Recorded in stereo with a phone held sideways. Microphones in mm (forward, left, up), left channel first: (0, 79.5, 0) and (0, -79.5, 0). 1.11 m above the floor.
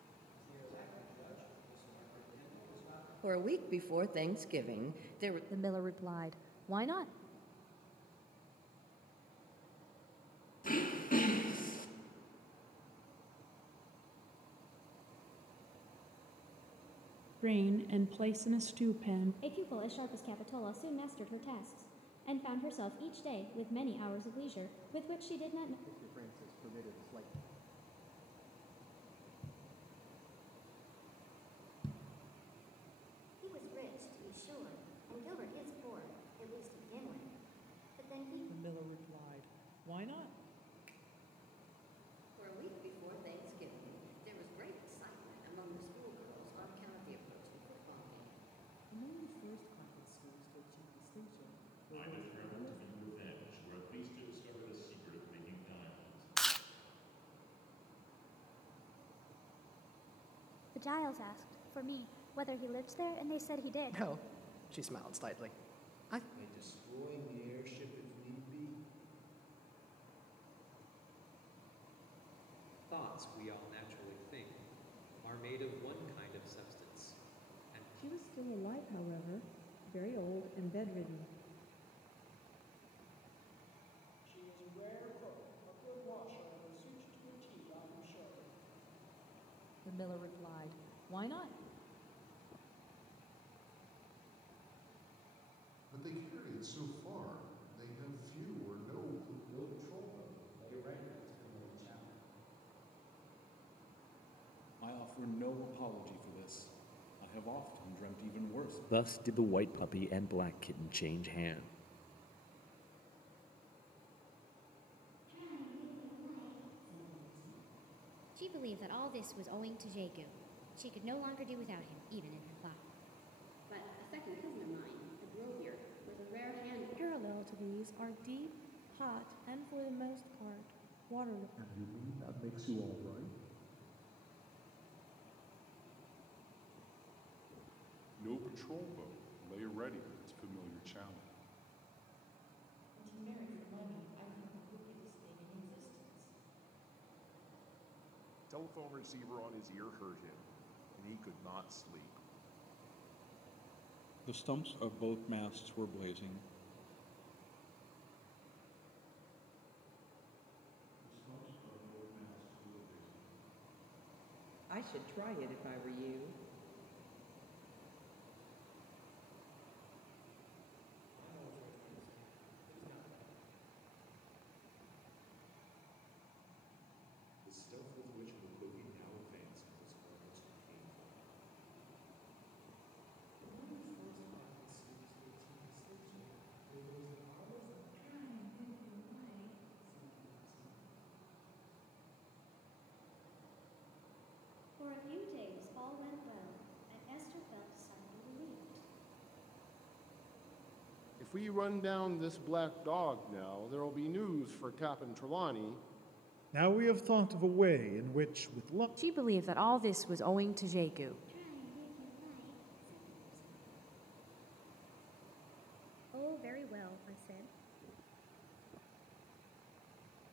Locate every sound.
0.3 s a man speaking: 60° left (ahead or behind), 9.5 m
3.2 s a woman speaking: 65° right (ahead or behind), 0.9 m
5.5 s a woman speaking: 20° right (ahead or behind), 0.6 m
10.6 s throat clearing: 60° left (ahead or behind), 1.4 m
17.4 s a woman speaking: 45° right (ahead or behind), 0.6 m
19.4 s a woman speaking: 40° left (ahead or behind), 0.9 m
25.9 s a man speaking: 25° right (ahead or behind), 1.5 m
27.3 s a thud: 30° left (ahead or behind), 1.2 m
33.4 s a woman speaking: 15° right (ahead or behind), 3.5 m
38.5 s a woman speaking: 55° right (ahead or behind), 1.2 m
40.9 s a finger snap: 10° right (ahead or behind), 2.5 m
42.4 s a woman speaking: 85° right, 3.5 m
48.9 s a woman speaking: 75° left (ahead or behind), 1.8 m
51.9 s a man speaking: 70° left (ahead or behind), 6.5 m
56.4 s chewing: centre (ahead or behind), 0.6 m
60.8 s a woman speaking: 20° left (ahead or behind), 0.7 m
63.9 s a man speaking: 5° right (ahead or behind), 1.1 m
66.3 s a man speaking: 85° right, 3.5 m
72.9 s a man speaking: 75° left (ahead or behind), 3 m
78.0 s a woman speaking: 70° left (ahead or behind), 0.9 m
84.3 s a woman speaking: 45° left (ahead or behind), 5 m
89.8 s a woman speaking: 25° left (ahead or behind), 1.3 m
95.9 s a man speaking: 25° right (ahead or behind), 3.5 m
99.5 s a man speaking: 20° right (ahead or behind), 5.5 m
104.8 s a man speaking: 65° left (ahead or behind), 1.8 m
108.9 s a man speaking: 65° left (ahead or behind), 0.6 m
115.3 s a woman speaking: 70° right (ahead or behind), 10 m
118.4 s a woman speaking: 60° right (ahead or behind), 1.0 m
123.7 s a woman speaking: 85° right, 2.5 m
127.0 s a woman speaking: 65° right (ahead or behind), 1.1 m
131.6 s a man speaking: 25° right (ahead or behind), 1.7 m
138.2 s a man speaking: centre (ahead or behind), 2 m
142.9 s a woman speaking: 45° right (ahead or behind), 6 m
148.5 s a man speaking: 20° right (ahead or behind), 1.1 m
154.3 s a man speaking: 45° left (ahead or behind), 0.6 m
161.0 s a man speaking: 50° right (ahead or behind), 9 m
164.7 s a woman speaking: 65° right (ahead or behind), 1.6 m
171.2 s a man speaking: 55° right (ahead or behind), 4 m
177.4 s a man speaking: 75° right (ahead or behind), 4 m
183.4 s a woman speaking: 60° right (ahead or behind), 6 m
187.9 s a woman speaking: 80° right, 7.5 m
194.8 s a woman speaking: 40° right (ahead or behind), 3.5 m
201.2 s a man speaking: centre (ahead or behind), 0.8 m
206.5 s a man speaking: 70° right (ahead or behind), 0.5 m
209.0 s a woman speaking: 20° right (ahead or behind), 0.5 m
211.3 s a woman speaking: 70° right (ahead or behind), 3 m
216.1 s a woman speaking: 80° right, 0.5 m